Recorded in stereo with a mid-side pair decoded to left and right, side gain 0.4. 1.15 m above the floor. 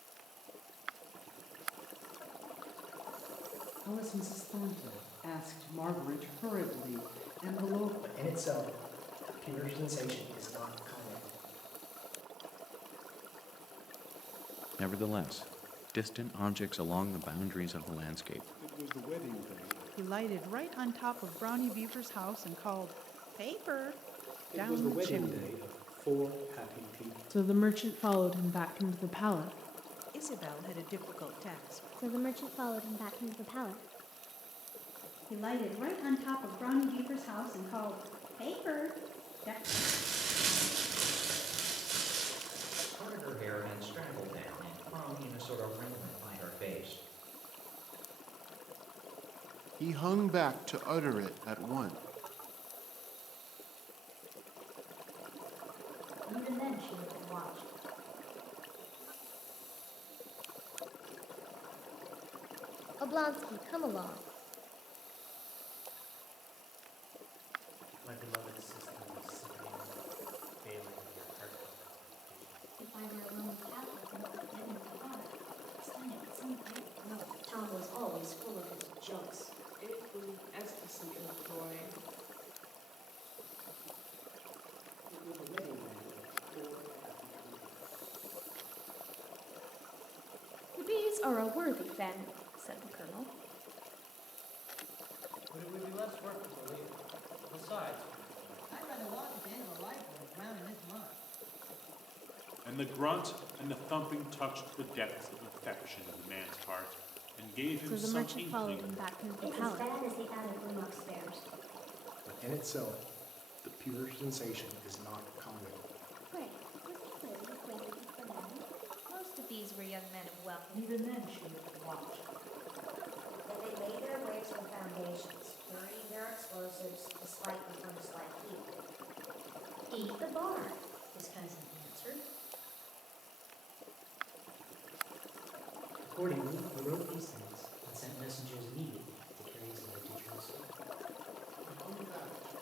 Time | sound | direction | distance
3.9 | a woman speaking | 45° left | 2 m
8.0 | a man speaking | 55° left | 4.5 m
14.8 | a man speaking | 25° left | 0.7 m
18.6 | a man speaking | 50° left | 1.8 m
20.0 | a woman speaking | 70° right | 0.7 m
24.5 | a man speaking | 25° right | 3.5 m
27.3 | a woman speaking | 30° left | 0.8 m
30.1 | a woman speaking | 45° left | 1.5 m
32.0 | a woman speaking | 5° left | 0.6 m
35.3 | a woman speaking | 40° left | 2.5 m
39.6 | crumpling | 70° right | 4.5 m
43.0 | a man speaking | 65° right | 4.5 m
49.8 | a man speaking | 60° right | 0.9 m
56.3 | a woman speaking | 55° right | 9 m
63.0 | a woman speaking | 35° left | 1.1 m
68.0 | a man speaking | 25° left | 5.5 m
72.8 | a woman speaking | 50° right | 8.5 m
77.5 | a woman speaking | 35° right | 5 m
79.8 | a woman speaking | 5° left | 10 m
85.1 | a man speaking | 50° right | 4 m
90.8 | a woman speaking | straight ahead | 2 m
95.5 | a man speaking | 50° left | 4.5 m
98.7 | a man speaking | straight ahead | 8.5 m
102.7 | a man speaking | 30° left | 3 m
107.9 | a woman speaking | 45° right | 1.3 m
109.4 | a woman speaking | 50° right | 6 m
112.3 | a man speaking | 10° right | 3 m
116.3 | a woman speaking | 35° right | 3 m
119.1 | a woman speaking | 5° right | 2 m
120.7 | a woman speaking | 25° right | 8.5 m
123.5 | a woman speaking | 5° right | 5.5 m
129.9 | a woman speaking | 50° right | 5 m
136.1 | a man speaking | straight ahead | 3.5 m
141.6 | a man speaking | 25° right | 6.5 m